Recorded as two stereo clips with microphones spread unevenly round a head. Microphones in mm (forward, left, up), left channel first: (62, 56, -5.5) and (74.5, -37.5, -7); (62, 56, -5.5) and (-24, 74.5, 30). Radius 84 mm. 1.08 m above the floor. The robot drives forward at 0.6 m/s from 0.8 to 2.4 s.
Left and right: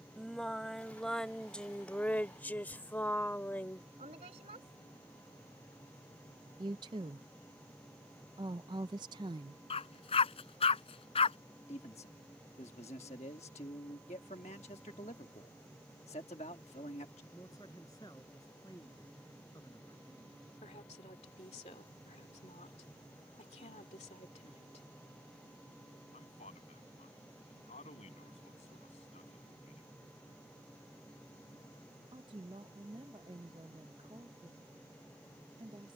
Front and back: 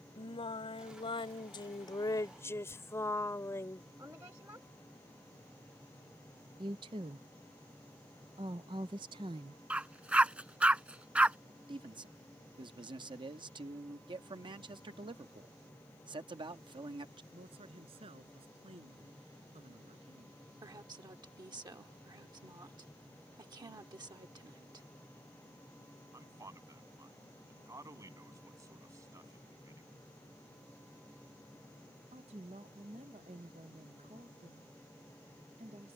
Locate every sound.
0.2 s singing: 15° left; by 3.8 s 65° left
4.0 s a woman speaking: 120° right
6.6 s a woman speaking: 130° right
9.7 s a dog barking: 100° left
11.7 s a man speaking: 135° left
17.3 s a man speaking: 170° left
20.6 s a woman speaking: 125° left
26.1 s a man speaking: 120° left
32.1 s a woman speaking: 145° right